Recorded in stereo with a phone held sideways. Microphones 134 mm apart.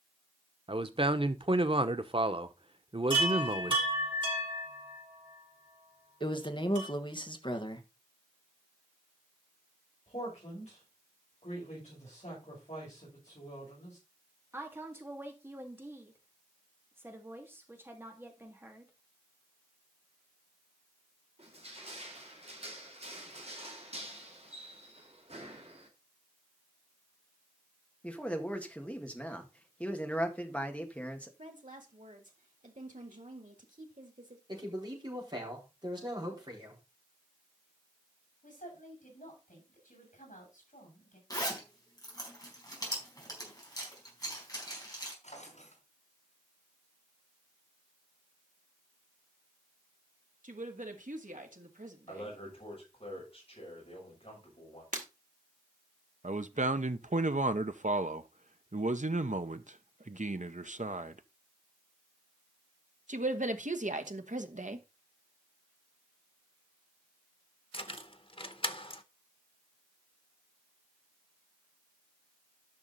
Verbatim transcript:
I was bound in point of honor to follow. It was in a moment. It was the name of Louise's brother. Portland, greatly to the sacrifice of its wilderness. I come to awake you indeed, said a voice which had not yet been heard. Before the words could leave his mouth, he was interrupted by the appearance. Fred's last words had been to enjoin me to keep his visit. If you believe you will fail, there is no hope for you. We certainly did not think that you would come out strong against. She would have been a Puseyite in the prison day. I led her towards a cleric's chair, the only comfortable one. I was bound in point of honor to follow, and was in a moment again at her side. She would have been a Puseyite in the present day.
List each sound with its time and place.
0.7 s a man speaking: 40° right (ahead or behind), 0.9 m
3.1 s a chime: 40° right (ahead or behind), 5.5 m
6.2 s a man speaking: 35° left (ahead or behind), 1.4 m
10.1 s a man speaking: 55° left (ahead or behind), 6 m
14.5 s a woman speaking: 15° right (ahead or behind), 2.5 m
21.4 s crushing: 50° right (ahead or behind), 2.5 m
28.0 s a man speaking: 10° left (ahead or behind), 1.7 m
31.4 s a woman speaking: 75° right (ahead or behind), 2 m
34.5 s a man speaking: 35° right (ahead or behind), 4.5 m
38.4 s a woman speaking: 75° left (ahead or behind), 6.5 m
41.3 s a zipper: 30° left (ahead or behind), 4.5 m
45.2 s a drawer: 60° left (ahead or behind), 3.5 m
50.4 s a woman speaking: 80° right, 2.0 m
52.1 s a man speaking: 45° left (ahead or behind), 7.5 m
54.9 s breaking glass: 75° right (ahead or behind), 2 m
56.2 s a man speaking: 70° right (ahead or behind), 0.8 m
63.1 s a woman speaking: 70° right (ahead or behind), 1.2 m
67.7 s keys jangling: 45° left (ahead or behind), 0.8 m